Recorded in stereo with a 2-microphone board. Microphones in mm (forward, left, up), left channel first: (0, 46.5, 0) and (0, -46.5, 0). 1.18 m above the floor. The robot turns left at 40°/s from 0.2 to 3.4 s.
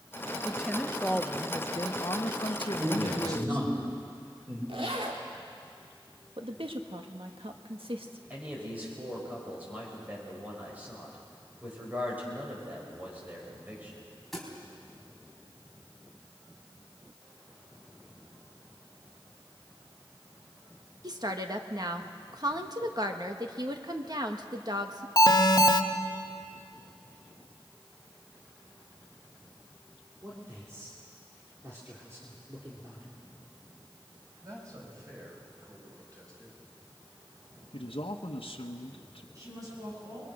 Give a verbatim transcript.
Lieutenant Baldwin has been on the frontier. Yes, none. But the bitter part of my cup consists... Any of these four couples might have been the one I sought. With regard to none of them was their conviction. He started up now, calling to the gardener that he would come down to the dogs. What face? asked her husband, looking about him. That's unfair, Cole protested. It is often assumed to... She must walk all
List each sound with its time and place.
0.4 s a woman speaking: 170° right, 1.2 m; by 3.6 s 75° left, 1.2 m
2.8 s a man speaking: 60° right (ahead or behind), 6 m; by 4.6 s 35° right (ahead or behind), 6 m
4.7 s a zipper: 80° right, 2.5 m
6.4 s a woman speaking: 75° right (ahead or behind), 1.7 m
8.3 s a man speaking: 20° right (ahead or behind), 7 m
14.3 s a thud: centre (ahead or behind), 4 m
21.0 s a woman speaking: 45° right (ahead or behind), 1.7 m
25.2 s an alarm: 50° left (ahead or behind), 1.4 m
30.2 s a man speaking: 30° right (ahead or behind), 3.5 m
34.4 s a man speaking: 40° right (ahead or behind), 6 m
37.7 s a man speaking: 75° left (ahead or behind), 1.2 m
39.4 s a woman speaking: 40° right (ahead or behind), 8.5 m